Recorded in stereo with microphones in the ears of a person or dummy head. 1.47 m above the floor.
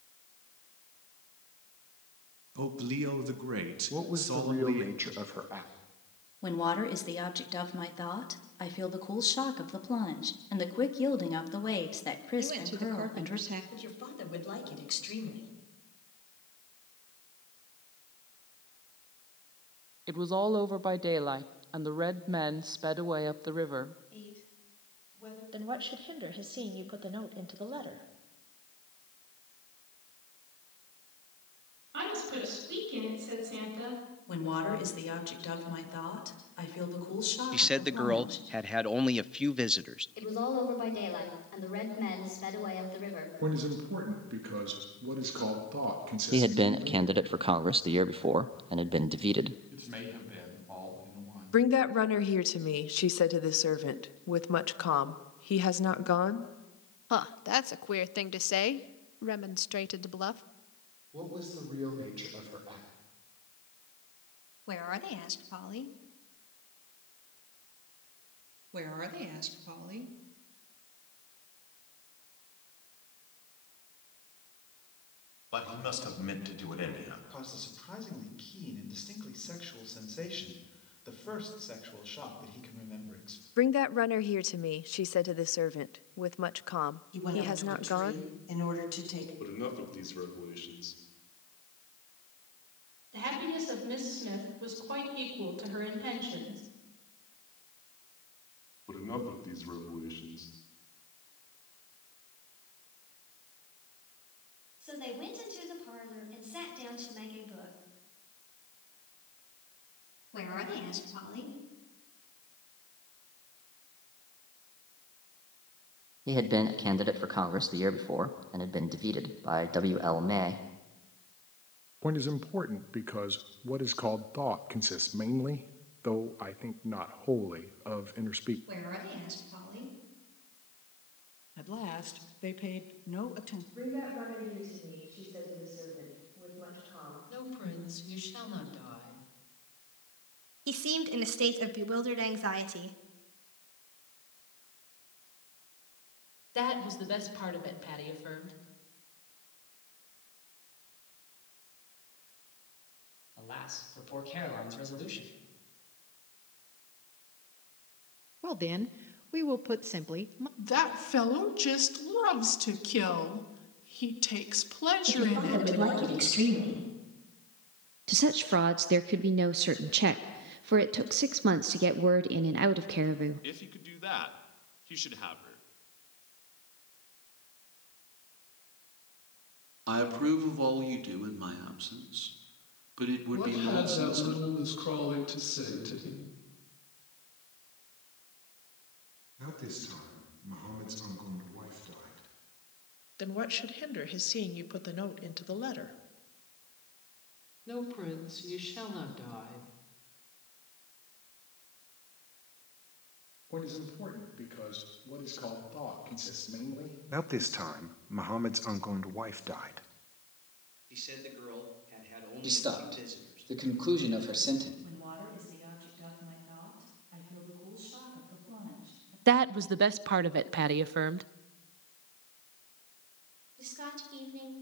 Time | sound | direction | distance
2.5 | a man speaking | 75° right (ahead or behind) | 1.6 m
3.9 | a man speaking | 10° right (ahead or behind) | 1.8 m
6.4 | a woman speaking | 20° left (ahead or behind) | 2.5 m
12.4 | a woman speaking | 50° right (ahead or behind) | 1.4 m
13.7 | a woman speaking | 65° left (ahead or behind) | 7 m
20.1 | a woman speaking | 20° right (ahead or behind) | 0.6 m
24.1 | a woman speaking | 10° left (ahead or behind) | 8 m
25.5 | a woman speaking | 25° right (ahead or behind) | 1.8 m
31.9 | a woman speaking | 65° right (ahead or behind) | 8.5 m
34.3 | a woman speaking | 70° left (ahead or behind) | 6 m
37.5 | a man speaking | 5° right (ahead or behind) | 0.5 m
40.2 | a woman speaking | 60° left (ahead or behind) | 5 m
43.4 | a man speaking | 70° right (ahead or behind) | 2.5 m
46.3 | a man speaking | 30° right (ahead or behind) | 0.6 m
49.7 | a man speaking | 10° right (ahead or behind) | 8.5 m
51.5 | a woman speaking | 85° left | 1.2 m
57.1 | a woman speaking | 85° left | 0.8 m
61.1 | a man speaking | 25° right (ahead or behind) | 5.5 m
64.7 | a woman speaking | 80° left | 1.8 m
68.7 | a woman speaking | 55° right (ahead or behind) | 3 m
75.5 | a man speaking | 85° left | 6.5 m
77.3 | a man speaking | 5° left (ahead or behind) | 6.5 m
83.6 | a woman speaking | 80° left | 0.5 m
87.1 | a woman speaking | 75° left (ahead or behind) | 9.5 m
89.4 | a man speaking | 55° left (ahead or behind) | 5.5 m
93.1 | a woman speaking | 60° right (ahead or behind) | 7 m
98.9 | a man speaking | 20° left (ahead or behind) | 4 m
104.8 | a woman speaking | 5° right (ahead or behind) | 9.5 m
110.3 | a woman speaking | 60° left (ahead or behind) | 9.5 m
116.3 | a man speaking | 15° right (ahead or behind) | 1.0 m
122.0 | a man speaking | 10° right (ahead or behind) | 0.6 m
128.7 | a woman speaking | 60° right (ahead or behind) | 8 m
131.6 | a woman speaking | 45° left (ahead or behind) | 2 m
133.8 | a woman speaking | 20° right (ahead or behind) | 9.5 m
137.3 | a woman speaking | 80° left | 7 m
140.7 | a woman speaking | 80° right | 1.5 m
146.6 | a woman speaking | 85° left | 5 m
153.4 | a man speaking | 40° left (ahead or behind) | 9 m
158.4 | a woman speaking | 15° right (ahead or behind) | 0.7 m
160.6 | a woman speaking | 90° left | 2.5 m
165.1 | a woman speaking | 55° right (ahead or behind) | 9.5 m
168.1 | a woman speaking | 60° right (ahead or behind) | 0.6 m
173.4 | a man speaking | 70° left (ahead or behind) | 1.8 m
179.9 | a man speaking | 80° right | 2.5 m
183.3 | a woman speaking | 85° left | 7 m
189.4 | a man speaking | 65° right (ahead or behind) | 9.5 m
193.2 | a woman speaking | 55° left (ahead or behind) | 2 m
197.7 | a woman speaking | 5° left (ahead or behind) | 3 m
203.5 | a man speaking | 45° left (ahead or behind) | 3.5 m
207.1 | a man speaking | 10° right (ahead or behind) | 1.0 m
210.9 | a man speaking | 50° right (ahead or behind) | 4.5 m
212.4 | a man speaking | 20° right (ahead or behind) | 3 m
214.8 | a woman speaking | 45° right (ahead or behind) | 7.5 m
219.3 | a woman speaking | 55° right (ahead or behind) | 0.5 m
223.6 | a woman speaking | 50° right (ahead or behind) | 5.5 m